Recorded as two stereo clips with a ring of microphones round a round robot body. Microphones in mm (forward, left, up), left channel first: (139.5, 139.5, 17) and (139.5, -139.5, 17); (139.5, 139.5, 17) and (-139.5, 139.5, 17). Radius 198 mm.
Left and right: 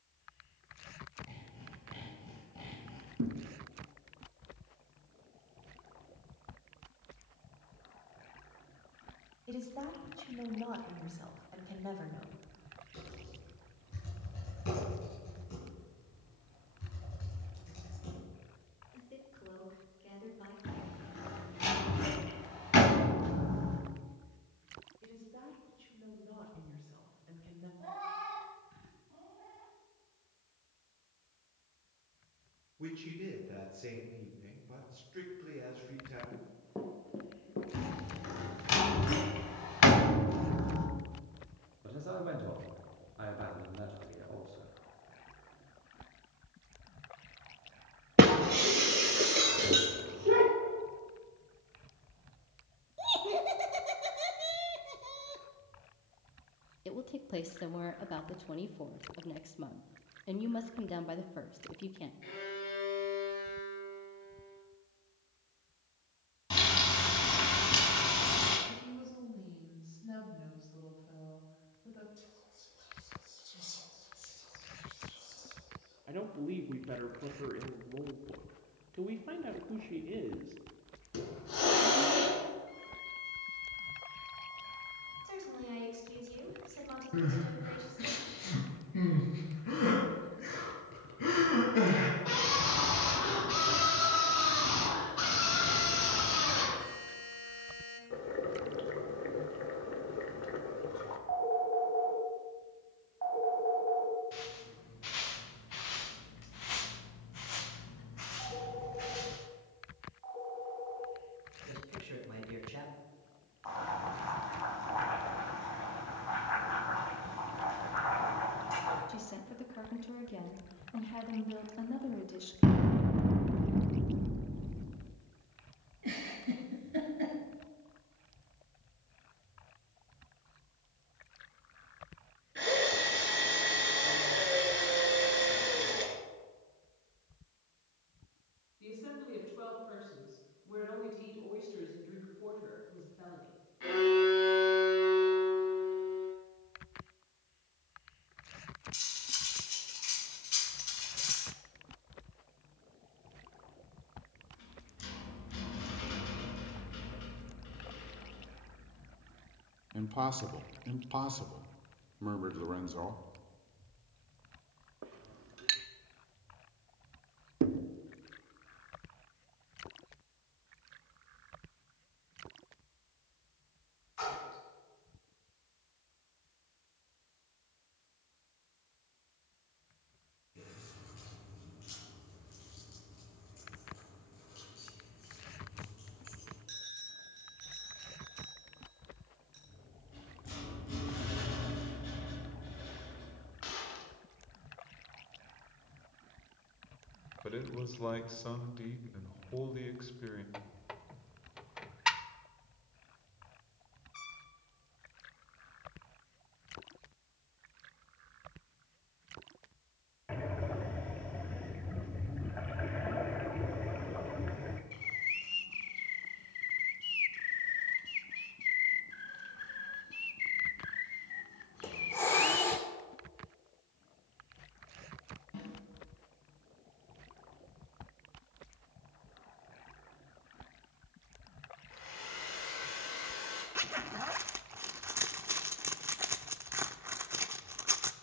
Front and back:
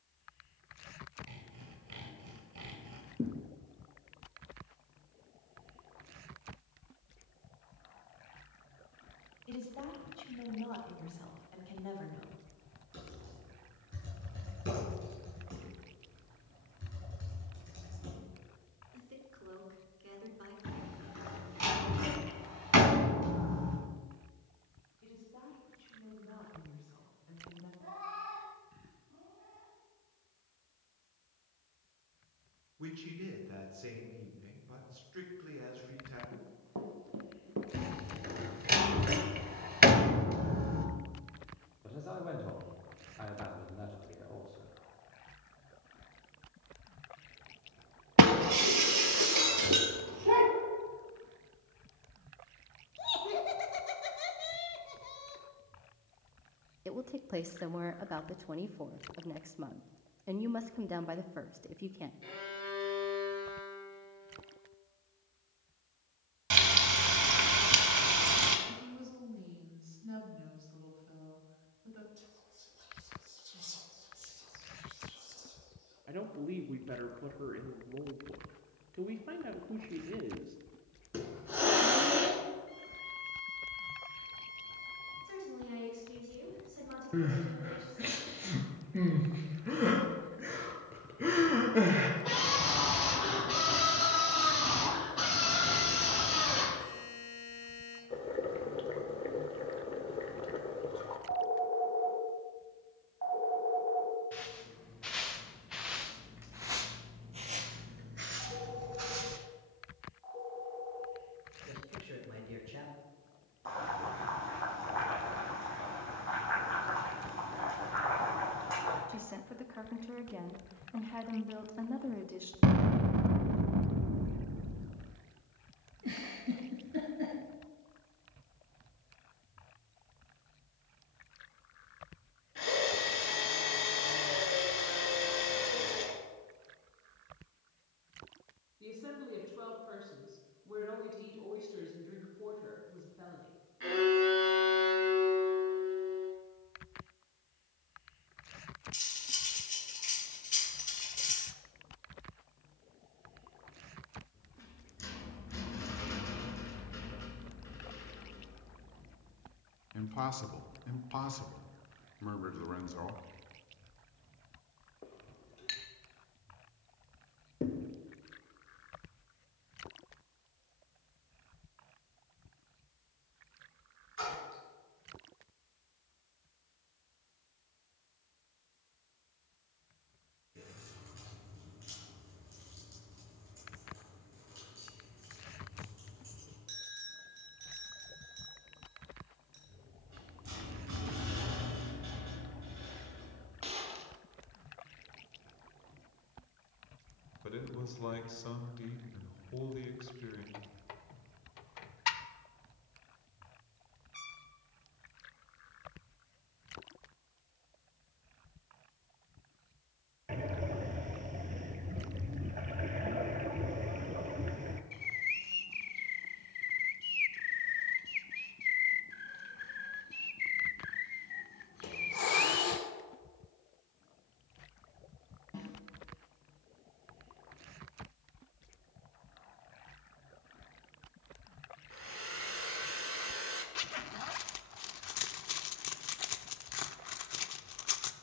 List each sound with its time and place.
1.3 s sawing: 170° left, 1.9 m
3.2 s a thud: 105° right, 0.9 m
9.5 s a woman speaking: 10° right, 3.5 m
12.9 s typing on a keyboard: 135° left, 7 m
18.9 s a woman speaking: 160° left, 2 m
20.6 s a door slam: 155° left, 5 m
25.0 s a woman speaking: 40° right, 3 m
27.8 s a cat meowing: 125° right, 0.9 m
32.8 s a man speaking: 150° right, 2 m
36.3 s running footsteps: 170° right, 2.5 m; by 37.6 s 145° left, 1.1 m
37.7 s a door slam: 125° left, 2.5 m
41.8 s a man speaking: 90° right, 1.3 m
48.2 s breaking glass: 150° right, 1.0 m
53.0 s laughter: 30° right, 1.2 m
56.9 s a woman speaking: 115° left, 0.6 m
62.2 s a violin: 110° left, 5.5 m
66.5 s frying: 170° left, 1.1 m
68.7 s a woman speaking: 170° left, 4 m
72.2 s whispering: 115° left, 8 m
76.1 s a woman speaking: 140° right, 0.7 m
81.1 s a hiss: 95° left, 3.5 m
82.7 s a violin: 105° left, 6.5 m
85.2 s a woman speaking: 120° right, 2.5 m
87.1 s crying: 95° left, 3.5 m
92.2 s a scream: 95° left, 4 m
96.8 s a buzzer: 45° right, 3 m
98.1 s boiling: 70° left, 1.8 m
101.3 s a phone ringing: 135° right, 2.5 m
104.3 s footsteps: 85° left, 3.5 m; by 109.4 s 170° left, 1.3 m
108.4 s a phone ringing: 95° right, 4 m
111.7 s a man speaking: 125° right, 1.7 m
113.7 s boiling: 135° left, 7.5 m
119.1 s a woman speaking: 110° left, 1.3 m
122.6 s an explosion: 160° right, 0.6 m
126.0 s a giggle: 125° right, 2.5 m
132.6 s a drill: 40° right, 3.5 m
138.8 s a woman speaking: 105° left, 4.5 m
143.8 s a violin: 145° left, 5.5 m
148.9 s cutlery clinking: 65° left, 1.1 m
154.3 s a rattle: 80° left, 2.5 m
159.9 s a man speaking: 20° right, 1.2 m
165.0 s a clink: 65° right, 0.6 m
167.6 s a thud: 70° right, 0.7 m
174.2 s a splash: 135° left, 4.5 m
180.6 s keys jangling: 135° left, 7.5 m
186.7 s a bell: 145° right, 2.5 m
189.7 s a rattle: 160° left, 5 m
193.6 s a gunshot: 115° left, 1.3 m
197.4 s a man speaking: 5° left, 1.8 m
200.5 s a squeak: straight ahead, 0.7 m
204.1 s a trumpet: 115° left, 2.5 m
210.3 s breathing: 170° left, 0.7 m
214.9 s a bird: 55° left, 0.8 m
221.8 s a hiss: 10° left, 2 m
225.5 s a snare drum: 80° left, 3.5 m
231.9 s a hair dryer: 140° left, 1.5 m
233.8 s a zipper: 10° right, 0.7 m